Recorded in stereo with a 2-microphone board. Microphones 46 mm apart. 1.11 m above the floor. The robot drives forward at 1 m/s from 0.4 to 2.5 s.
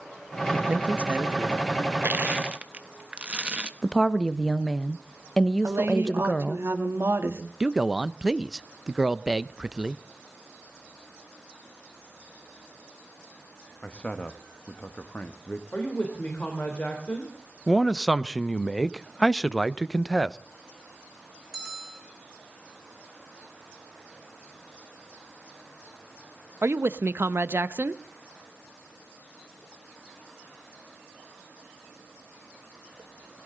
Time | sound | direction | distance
0.5 | a man speaking | 45° right (ahead or behind) | 1.2 m
2.0 | crushing | 50° right (ahead or behind) | 0.6 m
3.8 | a woman speaking | 10° left (ahead or behind) | 0.7 m
5.6 | a woman speaking | 75° right (ahead or behind) | 2.5 m
7.6 | a man speaking | 15° right (ahead or behind) | 0.5 m
13.8 | a man speaking | 30° left (ahead or behind) | 1.3 m
15.7 | a woman speaking | 40° left (ahead or behind) | 3.5 m
17.7 | a man speaking | 10° left (ahead or behind) | 0.7 m
21.5 | a bell | 5° left (ahead or behind) | 6 m
26.6 | a woman speaking | 65° right (ahead or behind) | 0.8 m